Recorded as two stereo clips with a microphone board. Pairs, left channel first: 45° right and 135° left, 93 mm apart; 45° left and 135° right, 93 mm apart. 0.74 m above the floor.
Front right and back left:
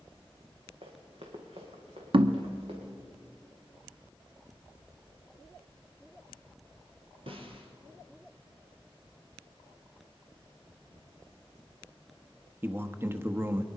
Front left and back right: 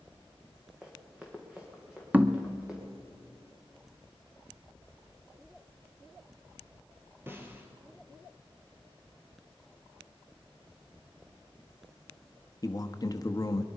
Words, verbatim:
He walked into the room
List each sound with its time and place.
0.8 s running footsteps: 140° left, 2.5 m
2.1 s knocking: 150° left, 0.7 m
7.3 s a snare drum: 155° left, 2.5 m
12.6 s a man speaking: 75° left, 0.8 m